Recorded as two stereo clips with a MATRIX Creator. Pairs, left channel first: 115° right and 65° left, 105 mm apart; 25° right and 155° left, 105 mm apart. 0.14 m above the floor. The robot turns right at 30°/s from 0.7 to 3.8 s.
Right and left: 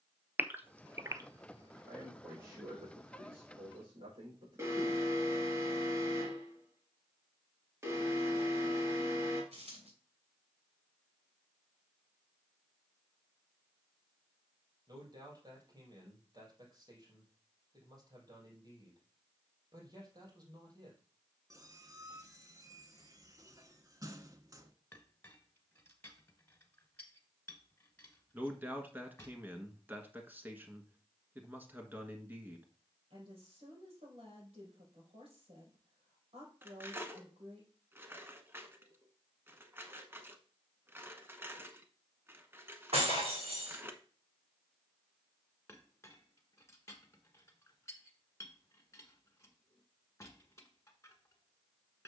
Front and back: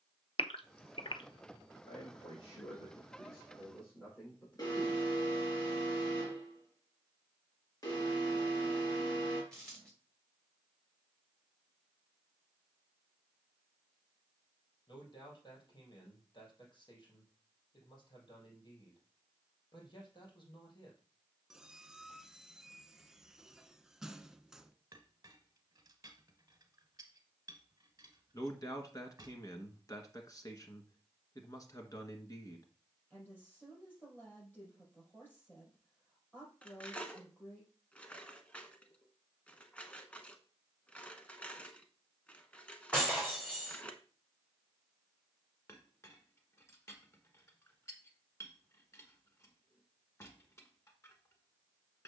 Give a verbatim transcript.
I am quite sure that the priest told us nothing but the truth. No doubt that came in, that vexation. It must have done indeed. But yet that was not it. No doubt that came in, that vexation. It must have done indeed. And as soon as the lad did what the horse said, up rose a great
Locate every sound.
0.4 s a gasp: straight ahead, 0.6 m; by 1.2 s 15° left, 0.6 m
1.8 s a man speaking: 15° right, 4.5 m; by 5.0 s 45° left, 4.5 m
4.6 s an alarm: 15° left, 3 m
9.5 s a dropped coin: 60° left, 2.5 m
14.9 s a man speaking: 20° left, 3.5 m
21.5 s a squeak: 75° left, 0.6 m
24.9 s a clink: 170° right, 1.3 m
28.3 s a man speaking: 5° left, 1.3 m
33.1 s a woman speaking: 50° left, 4.5 m
36.6 s cutlery clinking: 40° left, 0.9 m
42.9 s breaking glass: 55° left, 3 m
45.7 s a clink: 70° right, 1.3 m